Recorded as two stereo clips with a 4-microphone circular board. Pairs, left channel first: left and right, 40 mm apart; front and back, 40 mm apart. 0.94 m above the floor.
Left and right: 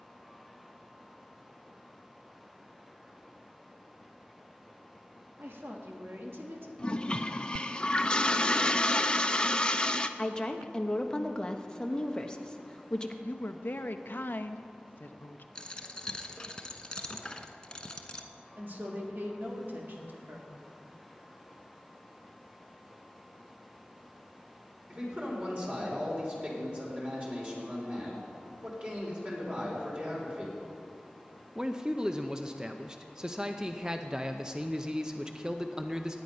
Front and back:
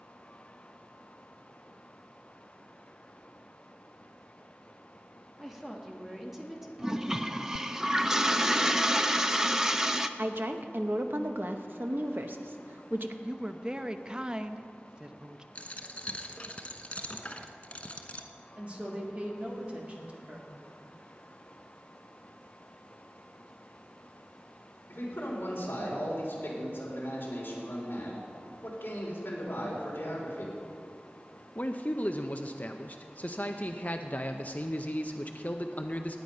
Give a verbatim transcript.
I thought you were into it. I drank and wrote upon the glass some new verses, which you... You were very kind, said Holt. And so they paid no attention to her. If we put on one side all these figments of an imagination run mad, what gain has been derived for geography? When feudalism was established, society had to die of the same disease which killed it under this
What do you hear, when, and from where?
5.4 s a woman speaking: 100° right, 1.8 m
6.8 s a toilet flushing: 115° left, 0.5 m
10.2 s a woman speaking: 155° left, 1.0 m
13.2 s a woman speaking: 110° left, 0.7 m
15.6 s a dropped coin: 30° left, 1.0 m
18.6 s a woman speaking: 125° right, 2 m
24.9 s a man speaking: 35° right, 3.5 m
31.6 s a man speaking: 25° right, 0.6 m